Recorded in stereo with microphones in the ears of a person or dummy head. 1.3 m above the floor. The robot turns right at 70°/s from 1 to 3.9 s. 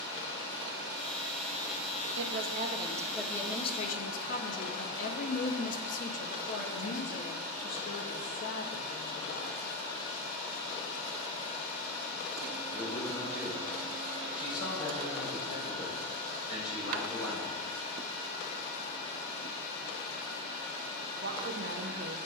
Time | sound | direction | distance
2.2 | a woman speaking | 70° right | 1.5 m
6.7 | a woman speaking | 55° left (ahead or behind) | 1.7 m
12.7 | a man speaking | 30° left (ahead or behind) | 5.5 m
21.2 | a woman speaking | 60° right (ahead or behind) | 0.8 m